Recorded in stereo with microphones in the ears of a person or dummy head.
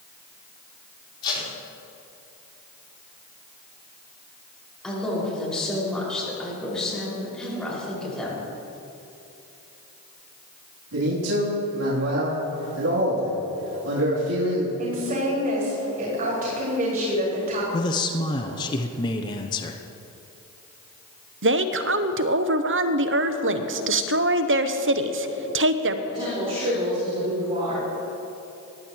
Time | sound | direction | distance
1.2 | tape being pulled | 30° left (ahead or behind) | 4.5 m
4.8 | a man speaking | 10° left (ahead or behind) | 5.5 m
10.9 | a man speaking | 80° right | 3 m
14.8 | a woman speaking | 50° right (ahead or behind) | 5 m
17.7 | a man speaking | 25° left (ahead or behind) | 0.6 m
21.4 | a woman speaking | 60° right (ahead or behind) | 0.8 m
26.1 | a woman speaking | 30° right (ahead or behind) | 4.5 m